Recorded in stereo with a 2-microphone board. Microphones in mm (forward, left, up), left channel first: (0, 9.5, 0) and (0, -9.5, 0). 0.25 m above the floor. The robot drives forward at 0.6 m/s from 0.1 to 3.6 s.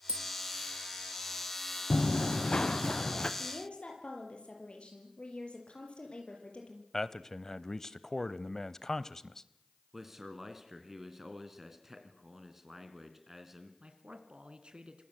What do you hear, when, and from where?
0.1 s tapping: 65° right (ahead or behind), 4 m; by 1.9 s 80° right, 4 m
1.9 s running footsteps: 70° left (ahead or behind), 0.7 m; by 3.3 s 30° left (ahead or behind), 2.5 m
3.4 s a woman speaking: 60° left (ahead or behind), 6 m
6.9 s a man speaking: 20° left (ahead or behind), 1.0 m
9.9 s a man speaking: 15° right (ahead or behind), 3 m
13.8 s a man speaking: 55° right (ahead or behind), 3.5 m